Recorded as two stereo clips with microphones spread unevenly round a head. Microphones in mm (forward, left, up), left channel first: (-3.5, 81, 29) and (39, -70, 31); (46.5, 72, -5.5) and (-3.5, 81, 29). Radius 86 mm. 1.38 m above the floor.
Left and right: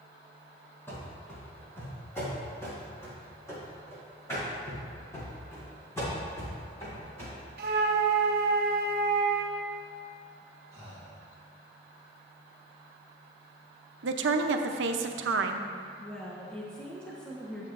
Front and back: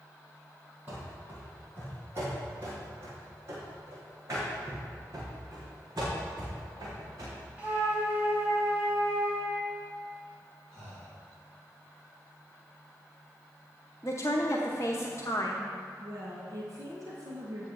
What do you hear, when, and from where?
0.9 s running footsteps: 175° right, 2.5 m; by 7.4 s straight behind, 6.5 m
7.6 s a flute: 95° right, 0.8 m
10.7 s breathing: 145° right, 1.7 m
14.0 s a woman speaking: 70° right, 0.7 m
16.0 s a woman speaking: 170° right, 1.0 m